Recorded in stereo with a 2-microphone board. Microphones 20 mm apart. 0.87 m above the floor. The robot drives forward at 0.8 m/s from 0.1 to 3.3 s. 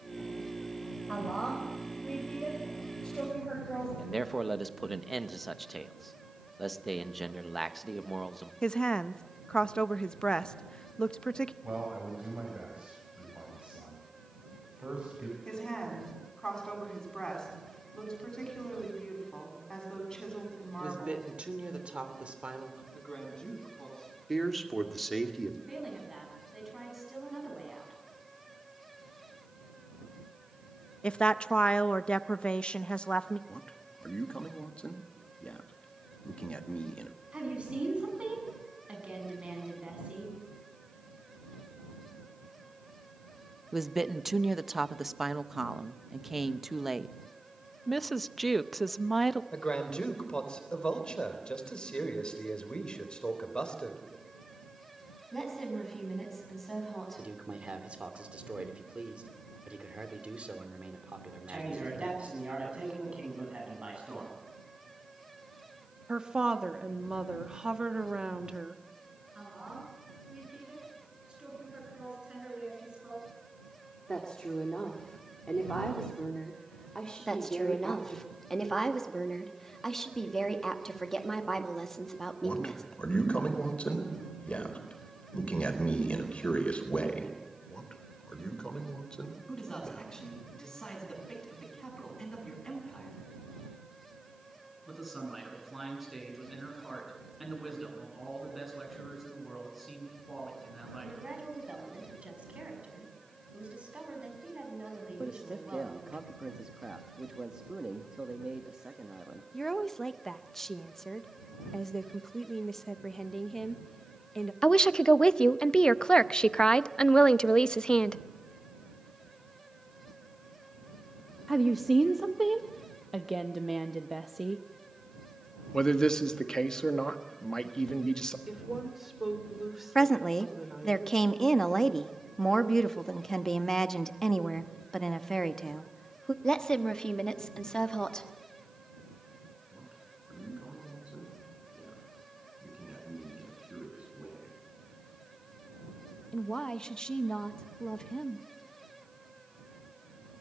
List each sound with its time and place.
1.1 s a woman speaking: 20° left (ahead or behind), 4.5 m; by 3.9 s 15° left (ahead or behind), 6.5 m
4.0 s a man speaking: 5° left (ahead or behind), 1.1 m
8.6 s a woman speaking: 45° left (ahead or behind), 0.6 m
11.6 s a man speaking: 70° right (ahead or behind), 4.5 m
15.4 s a woman speaking: 35° left (ahead or behind), 7.5 m
20.8 s a woman speaking: 70° right (ahead or behind), 3 m
22.9 s a man speaking: 35° left (ahead or behind), 6.5 m
24.3 s a man speaking: 5° left (ahead or behind), 2 m
25.7 s a woman speaking: 10° right (ahead or behind), 8 m
31.0 s a woman speaking: 60° left (ahead or behind), 0.6 m
33.5 s a man speaking: 65° left (ahead or behind), 1.4 m
37.3 s a woman speaking: 70° right (ahead or behind), 6.5 m
43.7 s a woman speaking: 10° right (ahead or behind), 0.7 m
47.9 s a woman speaking: 5° left (ahead or behind), 0.6 m
49.5 s a man speaking: 45° left (ahead or behind), 3.5 m
55.3 s a woman speaking: 10° left (ahead or behind), 5.5 m
57.2 s a man speaking: 75° right (ahead or behind), 2.5 m
61.5 s a man speaking: 70° right (ahead or behind), 9 m
66.1 s a woman speaking: 40° right (ahead or behind), 1.3 m
69.3 s a woman speaking: 50° right (ahead or behind), 10 m
74.1 s a woman speaking: 35° left (ahead or behind), 2 m
77.3 s a woman speaking: 20° left (ahead or behind), 1.7 m
82.4 s a man speaking: 80° left, 4 m
87.7 s a man speaking: 35° left (ahead or behind), 3 m
89.5 s a man speaking: 25° left (ahead or behind), 8.5 m
94.9 s a man speaking: 5° right (ahead or behind), 8 m
101.0 s a woman speaking: 70° right (ahead or behind), 5.5 m
105.2 s a man speaking: 40° right (ahead or behind), 1.2 m
109.5 s a woman speaking: 20° left (ahead or behind), 0.9 m
114.6 s a woman speaking: 40° left (ahead or behind), 0.6 m
121.5 s a woman speaking: centre (ahead or behind), 0.7 m
125.7 s a man speaking: 35° left (ahead or behind), 1.5 m
128.5 s a woman speaking: 10° right (ahead or behind), 3 m
129.9 s a woman speaking: 20° left (ahead or behind), 1.1 m
136.4 s a woman speaking: 35° left (ahead or behind), 1.3 m
139.7 s a man speaking: 80° right, 7.5 m
146.3 s a woman speaking: 40° left (ahead or behind), 1.0 m